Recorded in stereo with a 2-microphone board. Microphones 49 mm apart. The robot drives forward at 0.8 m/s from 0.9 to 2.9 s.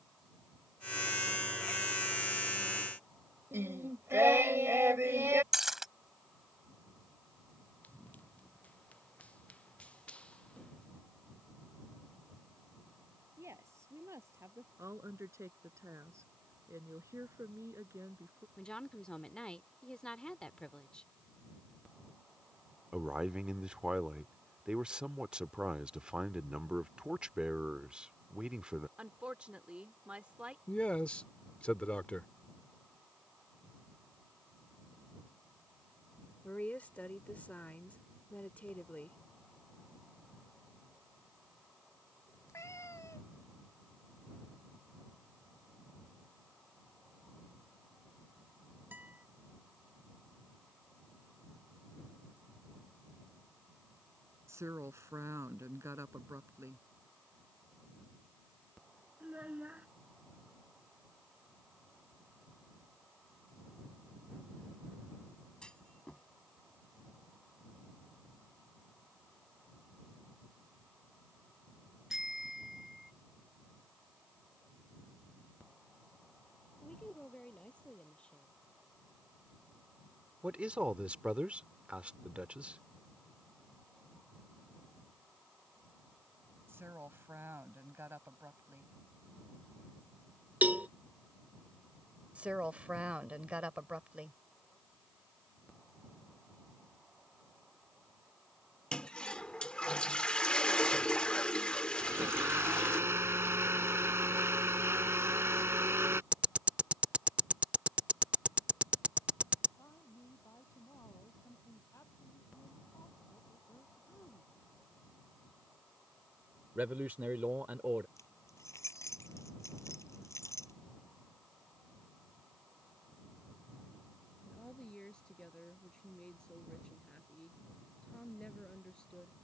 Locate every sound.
3.5 s singing: 65° right (ahead or behind)
5.5 s breaking glass: 10° right (ahead or behind)
7.8 s running footsteps: 35° left (ahead or behind); by 11.0 s 20° left (ahead or behind)
13.4 s a woman speaking: 75° right (ahead or behind)
14.8 s a woman speaking: 80° right
18.6 s a woman speaking: 20° left (ahead or behind)
22.9 s a man speaking: 20° right (ahead or behind)
29.0 s a woman speaking: 25° right (ahead or behind)
30.7 s a man speaking: 25° left (ahead or behind)
36.4 s a woman speaking: 35° left (ahead or behind)
42.3 s a cat meowing: 90° left
48.9 s a guitar: 35° right (ahead or behind)
54.5 s a woman speaking: 75° right (ahead or behind)
59.2 s a child speaking: 30° right (ahead or behind)
65.6 s a clunk: 20° left (ahead or behind)
72.1 s a bicycle bell: 10° right (ahead or behind)
76.8 s a woman speaking: 20° left (ahead or behind)
80.4 s a man speaking: 25° right (ahead or behind)
86.7 s a woman speaking: 55° right (ahead or behind)
90.6 s a cowbell: 35° right (ahead or behind)
92.3 s a woman speaking: 30° right (ahead or behind)
98.9 s a toilet flushing: 20° left (ahead or behind)
102.0 s a blender: 65° right (ahead or behind)
106.3 s ticking: 25° right (ahead or behind)
109.8 s a woman speaking: 85° left
116.8 s a man speaking: 40° right (ahead or behind)
118.2 s keys jangling: 85° left
124.5 s a woman speaking: 15° left (ahead or behind)